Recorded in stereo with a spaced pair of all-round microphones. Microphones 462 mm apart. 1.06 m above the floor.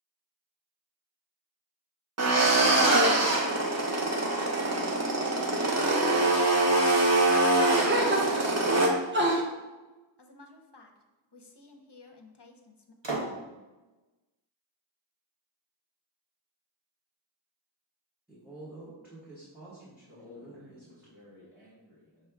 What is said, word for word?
The old oak took his foster The old children under his oak was very angry and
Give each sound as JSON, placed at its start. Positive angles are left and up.
{"t": 2.2, "sound": "a drill", "side_deg": -35, "distance_m": 0.6}
{"t": 7.9, "sound": "a gasp", "side_deg": -25, "distance_m": 0.6}
{"t": 10.2, "sound": "a woman speaking", "side_deg": 55, "distance_m": 0.6}
{"t": 13.0, "sound": "a door slam", "side_deg": -60, "distance_m": 0.9}
{"t": 18.3, "sound": "a woman speaking", "side_deg": -5, "distance_m": 1.2}
{"t": 20.1, "sound": "a man speaking", "side_deg": -40, "distance_m": 2.0}